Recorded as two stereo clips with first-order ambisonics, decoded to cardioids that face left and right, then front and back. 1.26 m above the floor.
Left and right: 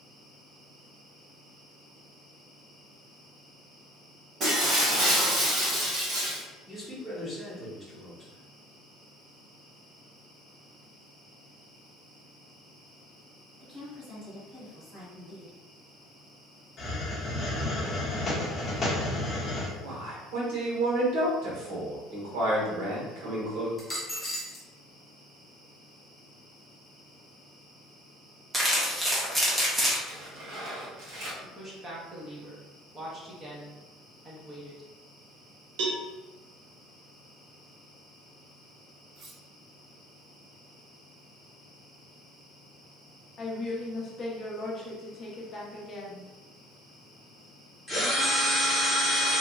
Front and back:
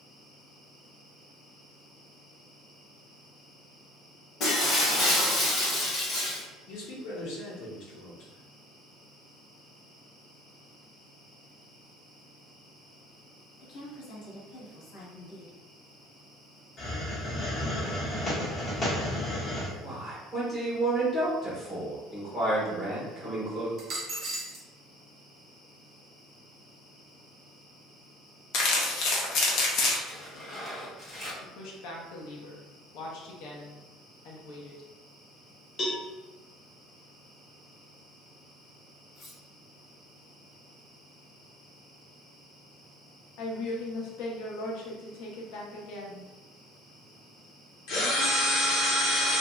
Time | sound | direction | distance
4.4 | breaking glass | 40° right | 1.6 m
6.7 | a man speaking | straight ahead | 1.1 m
13.6 | a woman speaking | 20° right | 1.6 m
16.8 | a hiss | 35° left | 0.9 m
19.8 | a man speaking | 95° right | 1.4 m
23.8 | a dropped coin | 170° left | 0.7 m
28.5 | crumpling | 10° right | 0.7 m
30.1 | tearing paper | 70° right | 1.8 m
31.4 | a woman speaking | 20° right | 0.8 m
35.8 | a cowbell | 65° right | 0.7 m
39.1 | cutlery clinking | 60° right | 1.5 m
43.4 | a woman speaking | 25° left | 0.7 m
47.9 | a drill | straight ahead | 1.1 m